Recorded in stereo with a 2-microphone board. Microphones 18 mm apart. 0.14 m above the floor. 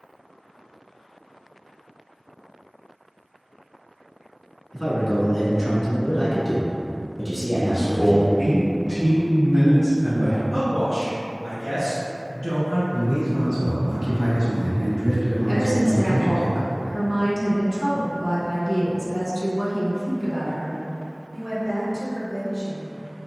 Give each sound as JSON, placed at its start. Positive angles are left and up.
{"t": 4.7, "sound": "a man speaking", "side_deg": 15, "distance_m": 1.1}
{"t": 7.5, "sound": "a man speaking", "side_deg": -20, "distance_m": 1.8}
{"t": 10.5, "sound": "a man speaking", "side_deg": -30, "distance_m": 1.5}
{"t": 12.9, "sound": "a man speaking", "side_deg": -60, "distance_m": 2.0}
{"t": 15.5, "sound": "a woman speaking", "side_deg": -20, "distance_m": 1.1}
{"t": 21.3, "sound": "a woman speaking", "side_deg": -15, "distance_m": 1.6}